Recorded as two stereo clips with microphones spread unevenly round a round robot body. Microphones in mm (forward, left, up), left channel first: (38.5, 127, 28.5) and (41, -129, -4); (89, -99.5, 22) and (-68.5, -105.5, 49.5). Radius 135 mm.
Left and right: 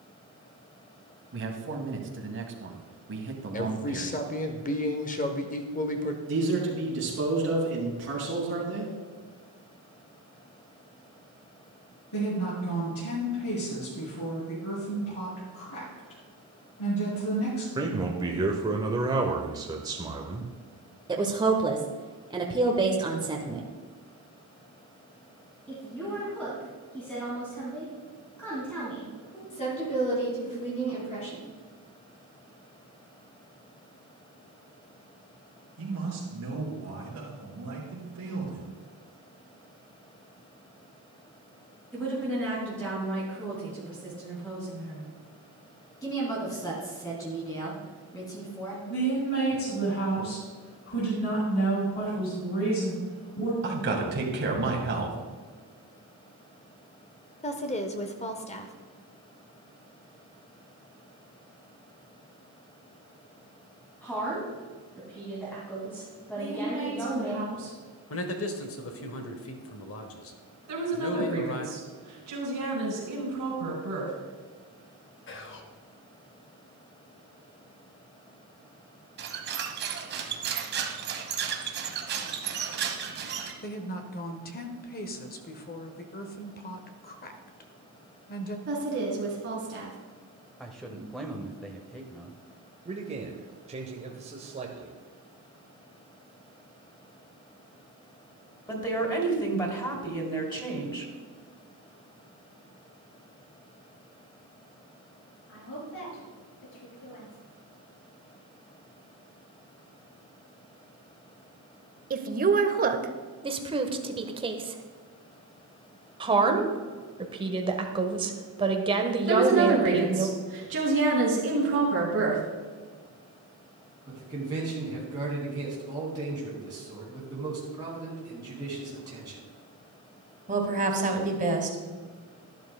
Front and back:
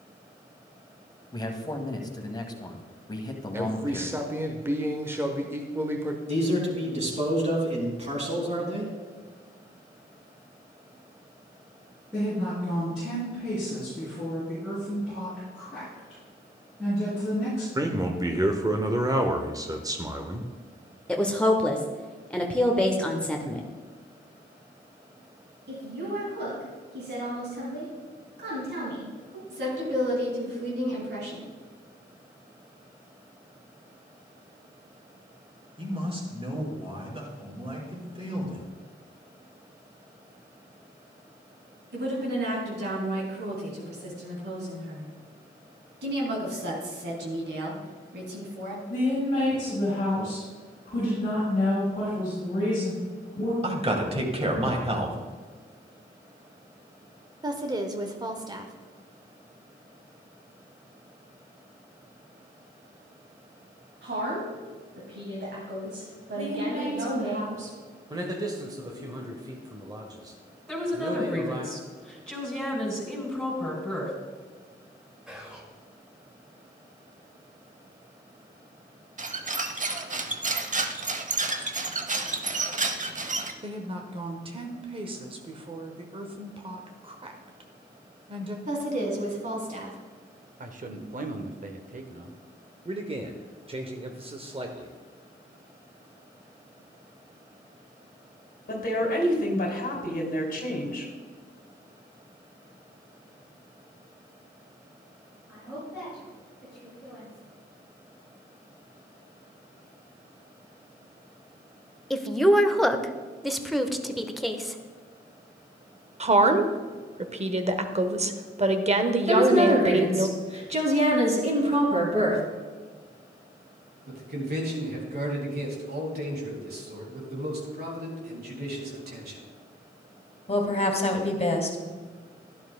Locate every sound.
1.3 s a man speaking: 55° right, 1.9 m
3.5 s a man speaking: 105° left, 0.8 m
6.3 s a man speaking: 130° right, 4.5 m
12.1 s a woman speaking: 90° left, 5 m
17.8 s a man speaking: 120° right, 0.9 m
21.1 s a woman speaking: 55° right, 1.1 m
25.7 s a woman speaking: straight behind, 2.5 m
29.5 s a woman speaking: 160° left, 4.5 m
35.8 s a man speaking: 125° right, 4.5 m
41.9 s a woman speaking: 175° left, 5 m
46.0 s a woman speaking: 170° left, 3 m
48.9 s a woman speaking: 50° left, 4.5 m
53.6 s a man speaking: 125° right, 2.5 m
57.4 s a woman speaking: 135° left, 0.9 m
64.0 s a woman speaking: straight behind, 2.5 m
66.3 s a woman speaking: 150° right, 5 m
68.1 s a man speaking: 110° left, 1.2 m
70.7 s a woman speaking: 80° right, 4 m
75.3 s whispering: 85° left, 1.3 m
79.2 s a squeak: 135° right, 1.1 m
83.6 s a woman speaking: 135° left, 1.1 m
88.7 s a woman speaking: 140° right, 3 m
90.6 s a man speaking: 175° right, 1.1 m
92.8 s a man speaking: 130° right, 1.0 m
98.7 s a woman speaking: 15° left, 2.5 m
105.5 s a woman speaking: 95° left, 5.5 m
112.1 s a woman speaking: 75° right, 1.0 m
113.4 s a woman speaking: 70° right, 1.0 m
116.2 s a woman speaking: 145° right, 1.1 m
119.3 s a woman speaking: 130° right, 4.5 m
124.1 s a man speaking: 165° right, 3.5 m
130.5 s a woman speaking: 35° right, 2 m